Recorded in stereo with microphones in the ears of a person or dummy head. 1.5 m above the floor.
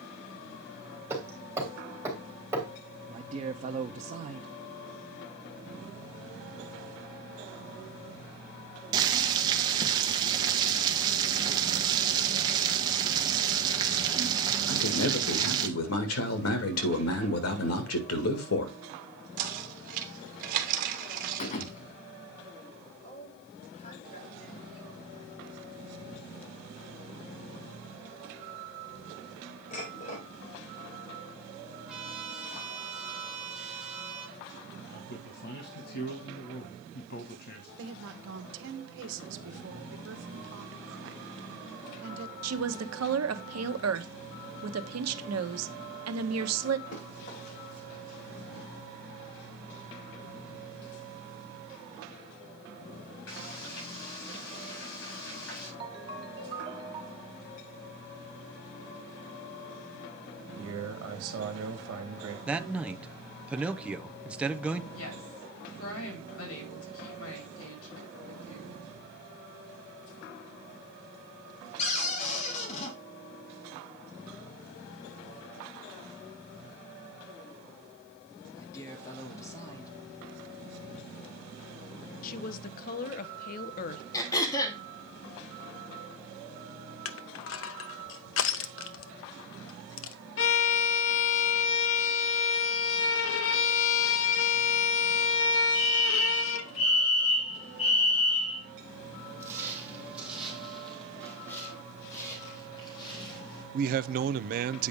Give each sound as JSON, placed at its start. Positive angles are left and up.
{"t": 1.1, "sound": "hammering", "side_deg": -15, "distance_m": 3.0}
{"t": 3.1, "sound": "a man speaking", "side_deg": -35, "distance_m": 0.6}
{"t": 8.9, "sound": "boiling", "side_deg": -25, "distance_m": 1.5}
{"t": 14.7, "sound": "a man speaking", "side_deg": 85, "distance_m": 1.9}
{"t": 19.4, "sound": "knocking", "side_deg": -50, "distance_m": 1.7}
{"t": 21.4, "sound": "a thud", "side_deg": 40, "distance_m": 1.4}
{"t": 23.0, "sound": "a woman speaking", "side_deg": 35, "distance_m": 5.5}
{"t": 29.7, "sound": "dishes clattering", "side_deg": 40, "distance_m": 4.0}
{"t": 31.9, "sound": "a trumpet", "side_deg": -5, "distance_m": 2.5}
{"t": 34.9, "sound": "a man speaking", "side_deg": 70, "distance_m": 1.7}
{"t": 37.8, "sound": "a woman speaking", "side_deg": -70, "distance_m": 1.3}
{"t": 42.4, "sound": "a woman speaking", "side_deg": -85, "distance_m": 1.0}
{"t": 46.9, "sound": "running footsteps", "side_deg": 50, "distance_m": 7.5}
{"t": 53.3, "sound": "frying", "side_deg": 80, "distance_m": 5.5}
{"t": 55.8, "sound": "a ringtone", "side_deg": -35, "distance_m": 1.9}
{"t": 60.6, "sound": "a man speaking", "side_deg": -85, "distance_m": 1.3}
{"t": 62.5, "sound": "a man speaking", "side_deg": -5, "distance_m": 0.8}
{"t": 64.9, "sound": "a woman speaking", "side_deg": 80, "distance_m": 4.0}
{"t": 71.8, "sound": "a cupboard door", "side_deg": 40, "distance_m": 2.5}
{"t": 78.5, "sound": "a man speaking", "side_deg": 15, "distance_m": 1.9}
{"t": 82.2, "sound": "a woman speaking", "side_deg": 50, "distance_m": 0.9}
{"t": 84.1, "sound": "throat clearing", "side_deg": 20, "distance_m": 1.8}
{"t": 87.0, "sound": "crushing", "side_deg": 65, "distance_m": 0.6}
{"t": 90.4, "sound": "a violin", "side_deg": 75, "distance_m": 0.6}
{"t": 95.7, "sound": "a fire alarm", "side_deg": 35, "distance_m": 5.0}
{"t": 99.4, "sound": "footsteps", "side_deg": -15, "distance_m": 3.0}
{"t": 103.7, "sound": "a man speaking", "side_deg": -50, "distance_m": 0.5}